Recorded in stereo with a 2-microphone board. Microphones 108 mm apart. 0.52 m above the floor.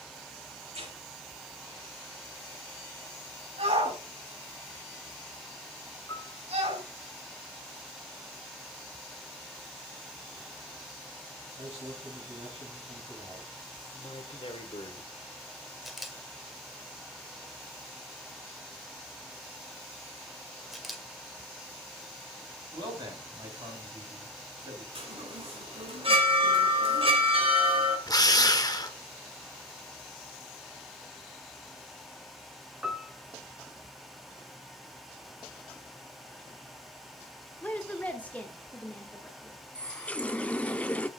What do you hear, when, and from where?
0.7 s tearing paper: 65° right (ahead or behind), 5 m
3.6 s a shout: 75° right (ahead or behind), 5 m
6.1 s a piano: 35° left (ahead or behind), 1.6 m
11.6 s a man speaking: 75° right (ahead or behind), 3 m
13.9 s a man speaking: 60° left (ahead or behind), 1.2 m
15.8 s a camera shutter: centre (ahead or behind), 1.6 m
22.7 s a man speaking: 40° right (ahead or behind), 4.5 m
24.9 s a chime: 60° right (ahead or behind), 2.5 m
28.1 s a drill: 35° left (ahead or behind), 0.8 m
32.8 s a piano: 10° right (ahead or behind), 1.1 m
37.6 s a woman speaking: 15° left (ahead or behind), 1.1 m
39.8 s a running tap: 10° left (ahead or behind), 0.5 m